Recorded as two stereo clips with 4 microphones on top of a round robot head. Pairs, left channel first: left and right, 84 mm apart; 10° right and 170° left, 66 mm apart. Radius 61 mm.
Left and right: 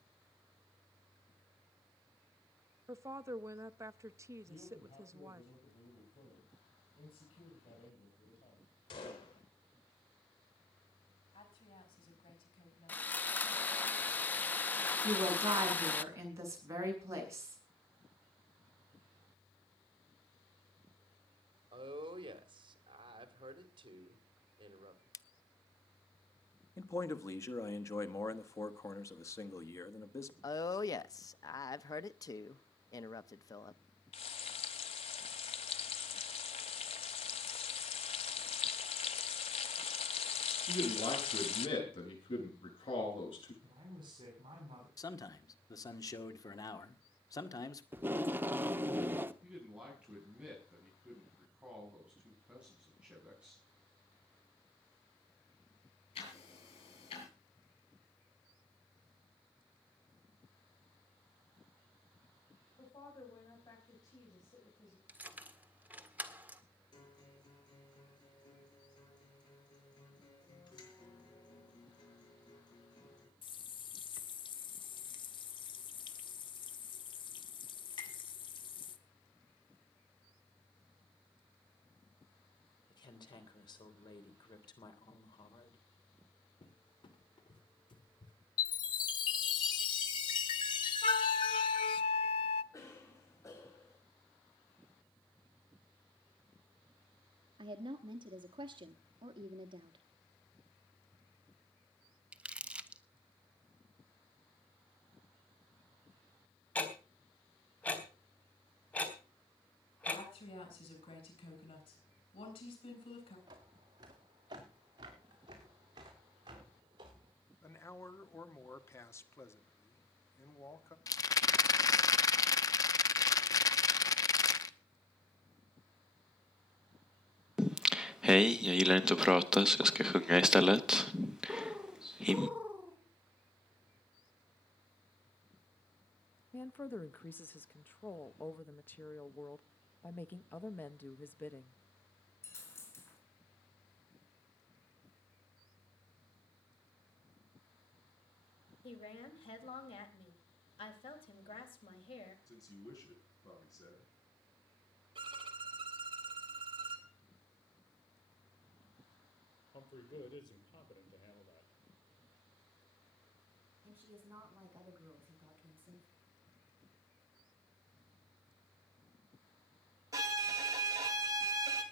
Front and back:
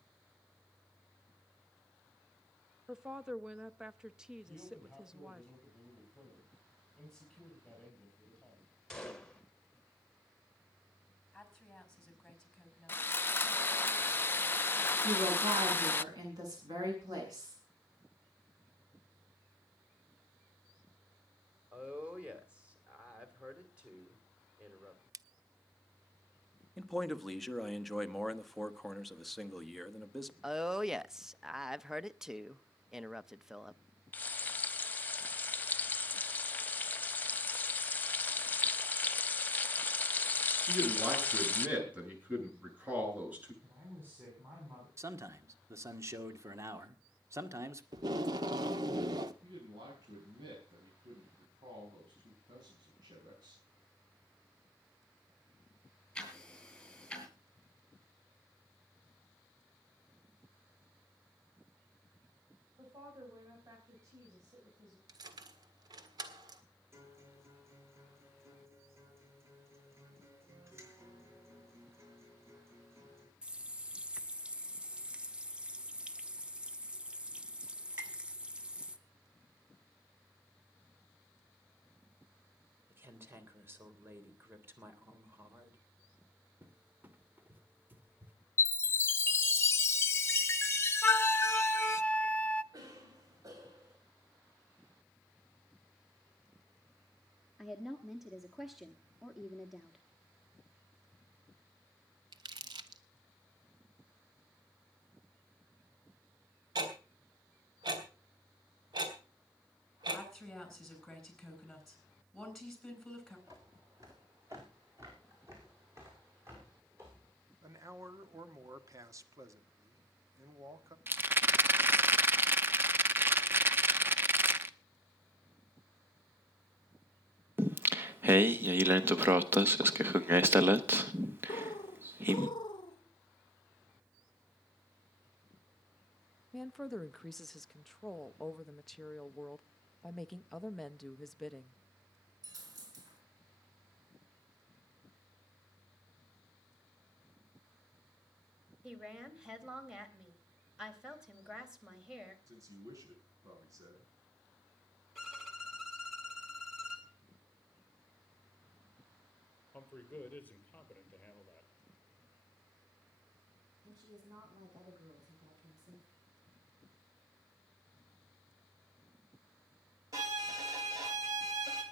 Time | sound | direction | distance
2.9 | a woman speaking | 110° right | 0.7 m
4.5 | a man speaking | 75° left | 5 m
8.9 | a gunshot | 70° left | 3 m
11.3 | a woman speaking | 75° left | 6.5 m
12.9 | sawing | 30° left | 0.7 m
15.0 | a woman speaking | 145° right | 8 m
21.7 | a woman speaking | 115° right | 2.5 m
25.1 | a crack | 135° left | 0.7 m
26.8 | a man speaking | 75° left | 1.3 m
30.4 | a woman speaking | 90° left | 0.7 m
34.1 | frying | 55° left | 0.8 m
40.7 | a man speaking | 105° left | 9.5 m
43.6 | a man speaking | 120° right | 6 m
45.0 | a man speaking | 130° left | 1.7 m
47.9 | tape being pulled | 155° right | 0.9 m
49.4 | a man speaking | 165° right | 6.5 m
56.1 | ticking | 70° left | 7.5 m
62.8 | a woman speaking | 130° left | 5.5 m
65.1 | keys jangling | 160° right | 1.7 m
66.9 | a guitar | 125° left | 6 m
73.4 | a running tap | 100° left | 1.1 m
78.0 | tapping | 120° left | 7 m
82.9 | a woman speaking | 120° left | 3.5 m
86.6 | a cupboard door | 110° left | 2 m
88.6 | a chime | 45° left | 1.2 m
91.0 | a flute | 65° left | 0.7 m
92.7 | a cough | 140° left | 3.5 m
97.6 | a woman speaking | 100° right | 1.1 m
102.3 | crumpling | 165° right | 0.6 m
106.8 | ticking | 165° left | 3.5 m
110.1 | a woman speaking | 80° left | 8.5 m
113.5 | footsteps | 130° right | 3.5 m
117.6 | a man speaking | 140° left | 1.6 m
121.1 | a rattle | 120° left | 1.1 m
127.6 | singing | 165° right | 1.2 m
131.5 | a bird | 10° right | 0.8 m
136.5 | a woman speaking | 70° left | 0.6 m
142.4 | a dropped coin | 150° left | 4.5 m
148.8 | a woman speaking | 95° left | 3 m
152.5 | a man speaking | 135° left | 7 m
155.2 | a violin | 100° right | 2.5 m
159.7 | a man speaking | 60° left | 3.5 m
163.8 | a woman speaking | 155° right | 9 m
170.1 | a violin | 140° right | 3.5 m